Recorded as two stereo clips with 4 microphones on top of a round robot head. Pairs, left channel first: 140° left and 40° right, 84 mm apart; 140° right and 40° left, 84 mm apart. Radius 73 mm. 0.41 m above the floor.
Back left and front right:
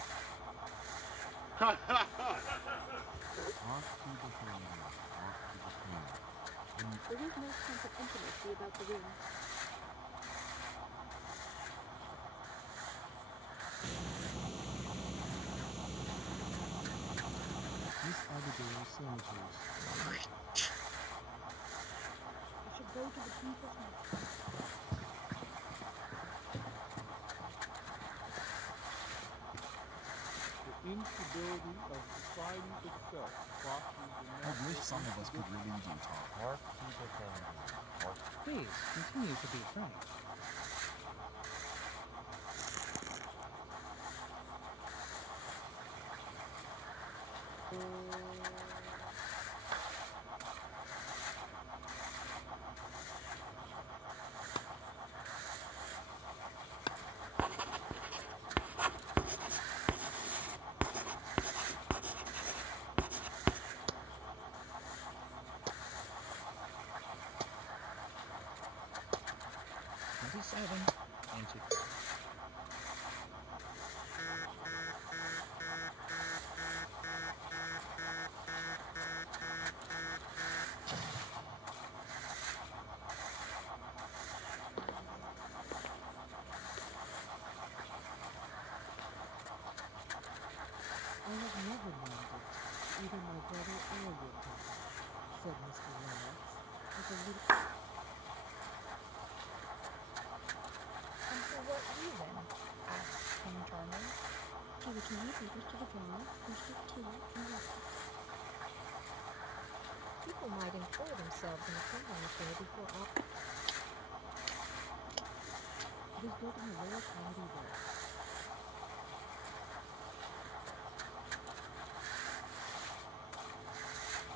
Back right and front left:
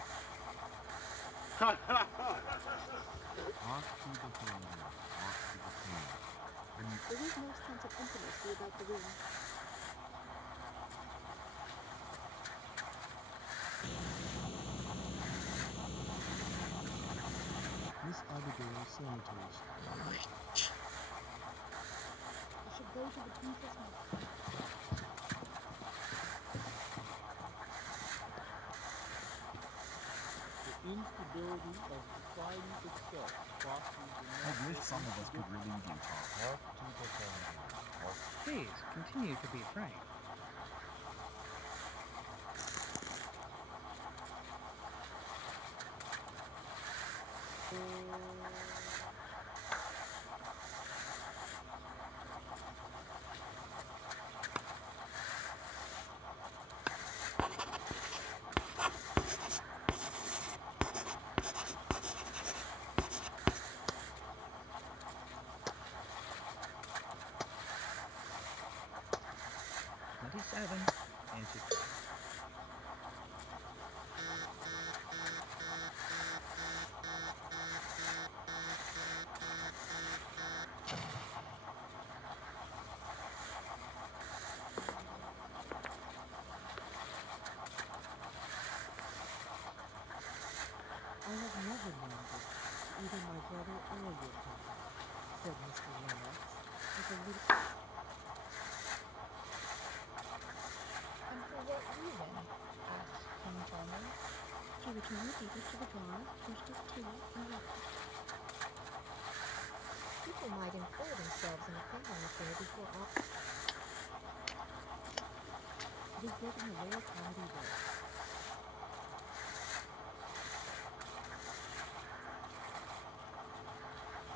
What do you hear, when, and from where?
1.6 s laughter: 80° right; by 3.5 s 175° right
3.6 s a man speaking: 55° right
7.1 s a woman speaking: 155° right
13.8 s a hiss: 125° right
18.0 s a man speaking: straight behind
19.8 s throat clearing: 130° right
22.6 s a woman speaking: 105° right
24.1 s running footsteps: 75° right; by 30.6 s 165° right
30.6 s a man speaking: 75° left
34.4 s a man speaking: 80° right
36.4 s a man speaking: 25° left
38.5 s a man speaking: 115° left
42.6 s a crack: 90° right
47.7 s a guitar: 85° left
49.7 s a clap: 65° right
54.5 s chopping: 115° left
57.4 s writing: 10° right
63.9 s hammering: 50° right
70.2 s a man speaking: 35° right
71.7 s a cowbell: 10° left
74.2 s an alarm: 80° left
80.9 s an explosion: 60° right
84.8 s footsteps: 165° left; by 91.0 s 120° left
91.2 s a woman speaking: 20° right
97.5 s a clap: 80° right
101.3 s a woman speaking: 20° left
104.8 s a woman speaking: 65° right
110.2 s a woman speaking: straight ahead
113.2 s footsteps: 55° right; by 115.9 s 60° right
116.2 s a woman speaking: 140° left